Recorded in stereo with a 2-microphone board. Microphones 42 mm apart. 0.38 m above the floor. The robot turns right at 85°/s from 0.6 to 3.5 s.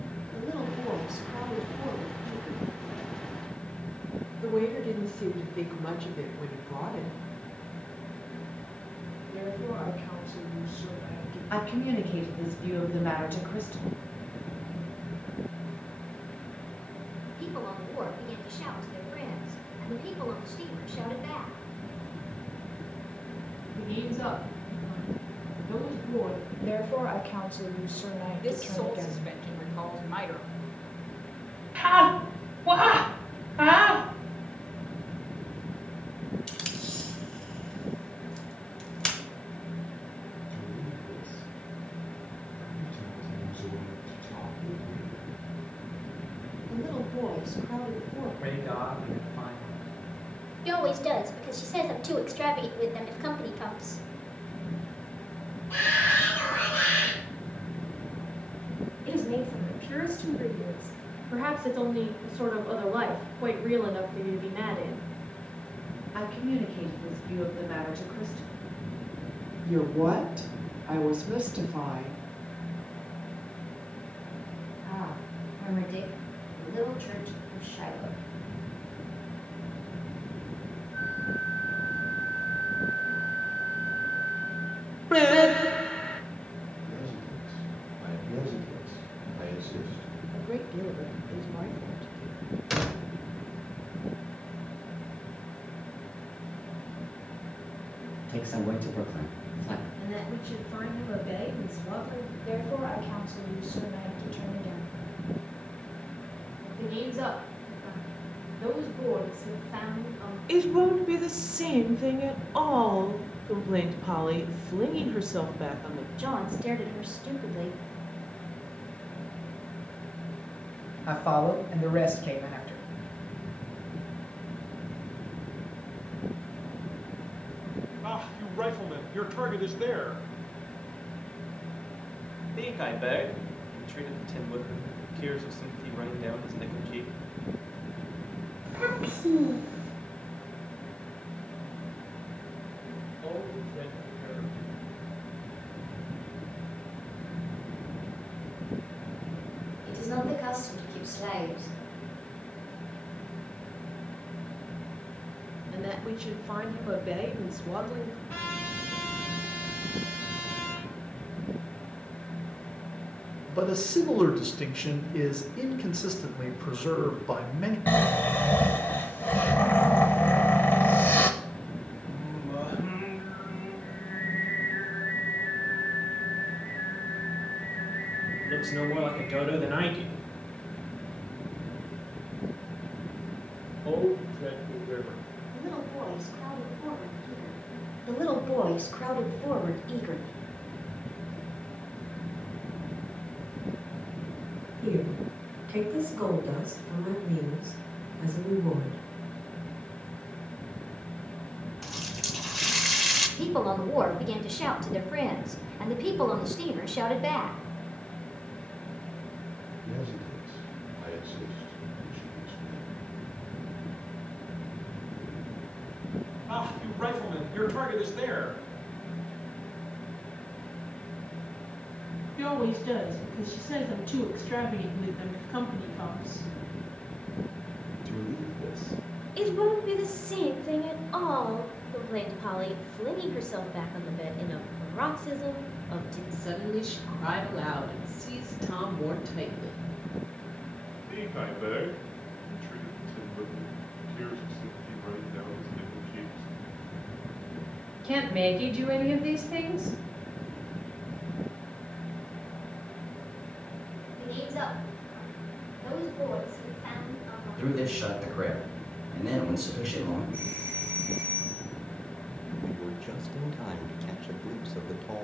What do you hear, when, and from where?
0.3 s a woman speaking: 150° left, 2.5 m; by 2.7 s 25° right, 2.5 m
4.4 s a woman speaking: 25° left (ahead or behind), 1.1 m
9.3 s a woman speaking: 60° left (ahead or behind), 4 m
11.5 s a woman speaking: 60° left (ahead or behind), 1.8 m
17.4 s a woman speaking: 25° left (ahead or behind), 1.5 m
23.8 s a woman speaking: 70° left (ahead or behind), 3.5 m
26.6 s a woman speaking: 45° left (ahead or behind), 1.0 m
28.4 s a woman speaking: 20° left (ahead or behind), 0.9 m
31.8 s a scream: 35° right (ahead or behind), 1.5 m
36.5 s tape being pulled: 20° left (ahead or behind), 1.1 m
40.5 s a man speaking: 40° left (ahead or behind), 3 m
46.7 s a woman speaking: 20° left (ahead or behind), 1.5 m
48.4 s a man speaking: 25° left (ahead or behind), 2 m
50.6 s a woman speaking: 10° left (ahead or behind), 1.3 m
55.7 s a shout: 60° left (ahead or behind), 4 m
59.0 s a woman speaking: 50° left (ahead or behind), 2 m
61.3 s a woman speaking: 20° right (ahead or behind), 1.1 m
66.1 s a woman speaking: 20° left (ahead or behind), 1.6 m
69.6 s a woman speaking: 25° right (ahead or behind), 1.2 m
74.8 s a woman speaking: 55° left (ahead or behind), 2.5 m
80.9 s a flute: 55° left (ahead or behind), 1.7 m
85.1 s singing: 25° left (ahead or behind), 0.6 m
86.9 s a man speaking: 35° left (ahead or behind), 2 m
88.3 s a man speaking: 40° right (ahead or behind), 1.3 m
90.3 s a man speaking: 15° right (ahead or behind), 0.8 m
92.7 s a door slam: centre (ahead or behind), 1.0 m
98.3 s a man speaking: 45° left (ahead or behind), 2 m
100.0 s a woman speaking: 65° left (ahead or behind), 3.5 m
102.4 s a woman speaking: 35° left (ahead or behind), 1.5 m
106.8 s a woman speaking: 45° right (ahead or behind), 1.9 m
110.5 s a woman speaking: 20° right (ahead or behind), 0.8 m
116.2 s a woman speaking: 25° right (ahead or behind), 1.4 m
121.1 s a man speaking: 55° left (ahead or behind), 1.3 m
128.0 s a man speaking: 20° right (ahead or behind), 0.8 m
132.6 s a man speaking: 20° left (ahead or behind), 1.0 m
138.7 s a child speaking: 35° right (ahead or behind), 1.6 m
143.2 s a man speaking: 30° left (ahead or behind), 1.7 m
149.8 s a woman speaking: 65° left (ahead or behind), 4 m
155.7 s a woman speaking: 20° right (ahead or behind), 0.8 m
158.3 s a trumpet: 65° left (ahead or behind), 2.5 m
163.5 s a man speaking: 25° left (ahead or behind), 1.0 m
167.9 s snoring: 60° left (ahead or behind), 0.6 m
172.1 s singing: 60° left (ahead or behind), 1.0 m
178.4 s a man speaking: 5° right (ahead or behind), 1.0 m
183.8 s a man speaking: 10° left (ahead or behind), 1.4 m
185.5 s a woman speaking: 15° right (ahead or behind), 3.5 m
188.1 s a woman speaking: 50° left (ahead or behind), 1.4 m
194.8 s a woman speaking: 55° right (ahead or behind), 2 m
201.8 s a running tap: 5° left (ahead or behind), 0.8 m
203.4 s a woman speaking: 10° left (ahead or behind), 0.9 m
209.8 s a man speaking: 35° right (ahead or behind), 1.2 m
216.5 s a man speaking: 10° right (ahead or behind), 3 m
222.4 s a woman speaking: 50° left (ahead or behind), 3.5 m
228.1 s a man speaking: 15° left (ahead or behind), 2.5 m
229.4 s a woman speaking: 25° left (ahead or behind), 1.0 m
236.3 s a woman speaking: 15° left (ahead or behind), 0.9 m
241.1 s a man speaking: 35° left (ahead or behind), 1.9 m
248.0 s a woman speaking: 15° right (ahead or behind), 1.9 m
254.2 s a woman speaking: 70° left (ahead or behind), 4 m
257.6 s a man speaking: 5° right (ahead or behind), 3 m
260.3 s a doorbell: 35° right (ahead or behind), 2.5 m
262.6 s a man speaking: 15° left (ahead or behind), 0.8 m